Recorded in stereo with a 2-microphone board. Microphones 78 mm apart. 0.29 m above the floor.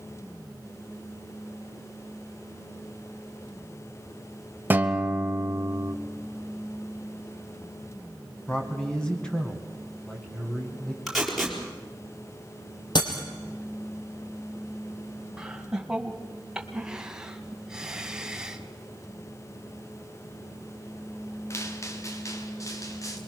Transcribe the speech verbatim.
Property is eternal, like every oh.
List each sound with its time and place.
4.7 s a guitar: 25° right (ahead or behind), 1.0 m
8.5 s a man speaking: 10° left (ahead or behind), 3.5 m
11.1 s tape being pulled: centre (ahead or behind), 4.5 m
12.9 s breaking glass: 70° left (ahead or behind), 3.5 m
15.4 s laughter: 10° right (ahead or behind), 2 m
21.5 s footsteps: 35° left (ahead or behind), 1.9 m; by 23.2 s 45° left (ahead or behind), 3.5 m